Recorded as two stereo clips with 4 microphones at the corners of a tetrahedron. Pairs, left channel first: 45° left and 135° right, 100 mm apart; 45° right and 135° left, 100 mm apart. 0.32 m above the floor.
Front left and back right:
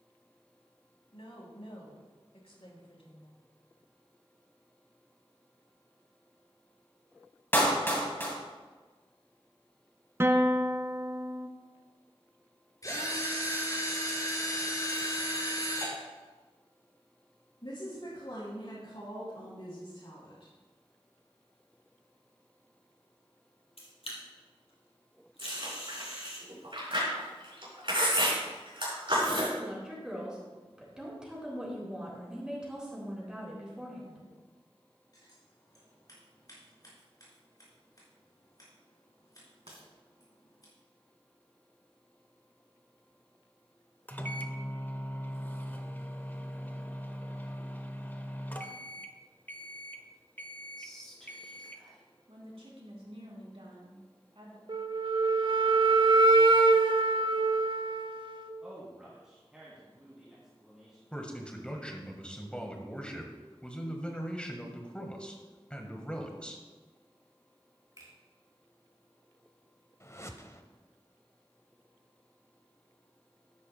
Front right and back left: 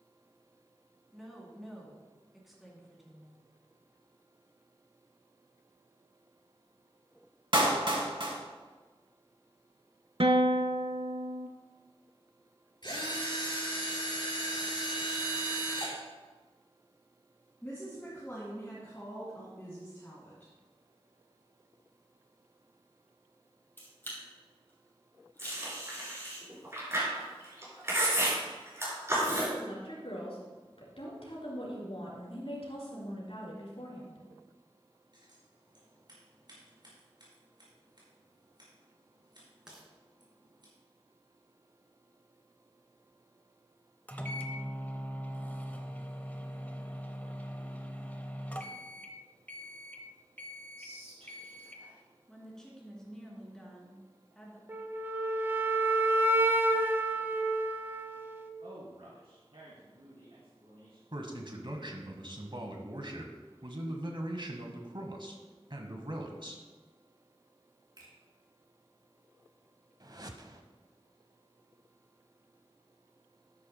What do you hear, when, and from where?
1.1 s a woman speaking: 45° left, 2.5 m
7.5 s a clap: 110° left, 2 m
10.2 s a guitar: 160° left, 0.7 m
12.8 s a drill: 10° right, 4 m
17.6 s a woman speaking: 20° left, 2.5 m
23.8 s a camera shutter: 25° left, 3 m
25.4 s chewing: 165° right, 4.5 m
29.6 s a woman speaking: 50° right, 4 m
35.1 s scissors: 95° left, 4.5 m
39.7 s writing: 140° right, 2.5 m
44.1 s a microwave: straight ahead, 0.8 m
50.8 s whispering: 130° left, 4.5 m
52.3 s a woman speaking: 130° right, 3.5 m
54.7 s a flute: 160° right, 0.6 m
58.6 s a man speaking: 145° left, 2.5 m
61.1 s a man speaking: 125° left, 1.6 m
68.0 s a finger snap: 175° left, 3.5 m
70.0 s a whoosh: 100° left, 0.8 m